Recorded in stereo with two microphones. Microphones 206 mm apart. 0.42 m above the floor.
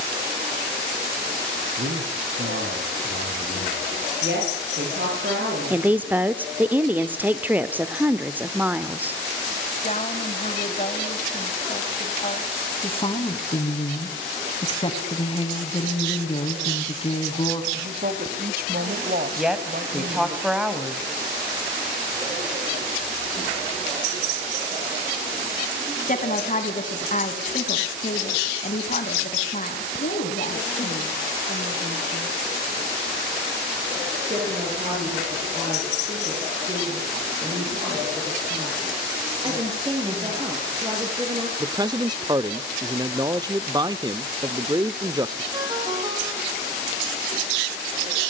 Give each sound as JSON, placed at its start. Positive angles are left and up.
{"t": 1.8, "sound": "a man speaking", "side_deg": -65, "distance_m": 4.0}
{"t": 4.2, "sound": "a woman speaking", "side_deg": -60, "distance_m": 9.0}
{"t": 5.7, "sound": "a woman speaking", "side_deg": -10, "distance_m": 1.2}
{"t": 9.8, "sound": "a woman speaking", "side_deg": 35, "distance_m": 3.0}
{"t": 12.8, "sound": "a woman speaking", "side_deg": 25, "distance_m": 3.5}
{"t": 17.7, "sound": "a woman speaking", "side_deg": -45, "distance_m": 2.5}
{"t": 19.4, "sound": "a woman speaking", "side_deg": -5, "distance_m": 2.5}
{"t": 26.1, "sound": "a woman speaking", "side_deg": 40, "distance_m": 3.5}
{"t": 29.9, "sound": "a woman speaking", "side_deg": 45, "distance_m": 6.5}
{"t": 34.2, "sound": "a woman speaking", "side_deg": -35, "distance_m": 8.5}
{"t": 39.4, "sound": "a woman speaking", "side_deg": -25, "distance_m": 7.5}
{"t": 41.6, "sound": "a man speaking", "side_deg": -20, "distance_m": 0.8}
{"t": 45.5, "sound": "a ringtone", "side_deg": -20, "distance_m": 5.5}